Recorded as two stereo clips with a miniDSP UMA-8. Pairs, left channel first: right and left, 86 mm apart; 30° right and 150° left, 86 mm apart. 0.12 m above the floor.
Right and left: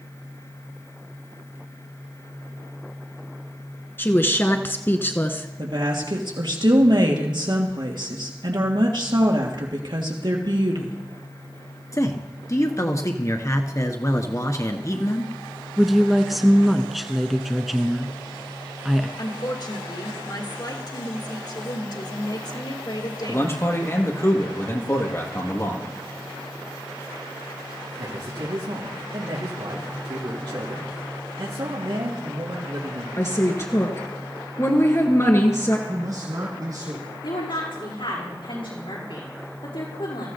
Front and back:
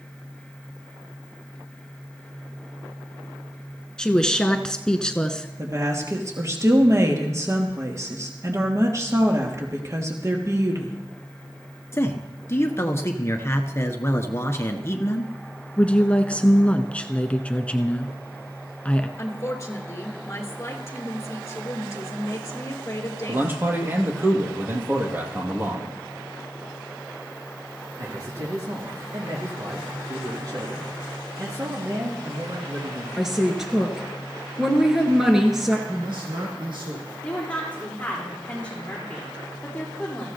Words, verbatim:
She was shocked speechless. The baskets are still made in some places and are much sought after because of their beauty. Say, do you fellows sleep in your hats as well as wash and eat in them? Would you like some lunch, Lady Georgina? I... Unfortunately, my slight tendency to rheumatism makes me afraid of danger. The lunch party and the cougar were then photographed on the lawn. I visited his home and met his wife, two little children, and saw a man and woman living in... I say took. When we had money, so... You must not be so... They are not to be had in Pension Murphy, but they're equivalent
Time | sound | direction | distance
4.0 | a woman speaking | 100° right | 1.1 m
5.6 | a woman speaking | 100° left | 3 m
11.9 | a man speaking | 70° right | 1.5 m
15.8 | a woman speaking | 5° left | 1.1 m
19.2 | a woman speaking | 80° right | 2.5 m
23.3 | a man speaking | 145° right | 3.5 m
28.0 | a man speaking | 110° left | 4 m
33.2 | a woman speaking | 130° right | 2.0 m
35.9 | a man speaking | 135° left | 5.5 m
37.2 | a woman speaking | 105° right | 6.5 m